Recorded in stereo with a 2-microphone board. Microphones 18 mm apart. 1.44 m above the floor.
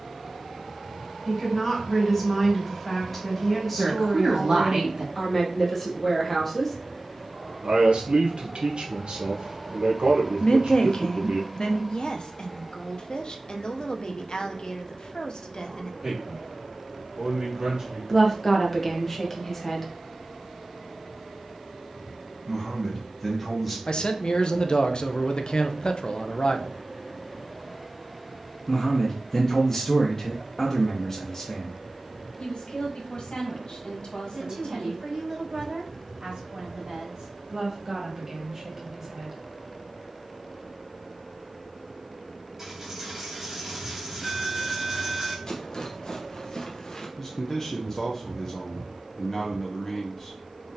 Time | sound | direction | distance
1.2 | a woman speaking | centre (ahead or behind) | 2.5 m
3.8 | a woman speaking | 70° right (ahead or behind) | 2 m
5.2 | a woman speaking | 5° left (ahead or behind) | 1.3 m
7.6 | a man speaking | 80° right | 1.0 m
10.4 | a woman speaking | 60° left (ahead or behind) | 0.7 m
11.9 | a woman speaking | 60° left (ahead or behind) | 0.6 m
16.0 | a man speaking | 55° right (ahead or behind) | 1.5 m
18.1 | a woman speaking | 5° left (ahead or behind) | 1.2 m
22.5 | a man speaking | 15° right (ahead or behind) | 1.0 m
23.9 | a man speaking | 50° left (ahead or behind) | 0.5 m
28.7 | a man speaking | 30° left (ahead or behind) | 0.6 m
32.4 | a woman speaking | 65° left (ahead or behind) | 1.2 m
34.2 | a woman speaking | 80° right | 2 m
37.5 | a woman speaking | 30° right (ahead or behind) | 1.8 m
42.6 | a dropped coin | 30° right (ahead or behind) | 1.7 m
45.5 | a rattle | 35° left (ahead or behind) | 0.9 m
47.2 | a man speaking | 20° left (ahead or behind) | 0.7 m